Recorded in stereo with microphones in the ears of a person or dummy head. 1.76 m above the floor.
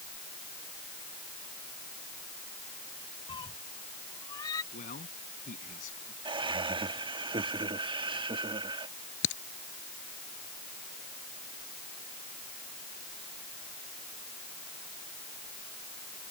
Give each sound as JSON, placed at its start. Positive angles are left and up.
{"t": 3.3, "sound": "a cat meowing", "side_deg": 20}
{"t": 4.7, "sound": "a man speaking", "side_deg": 40}
{"t": 6.2, "sound": "laughter", "side_deg": -20}
{"t": 9.2, "sound": "a crack", "side_deg": 75}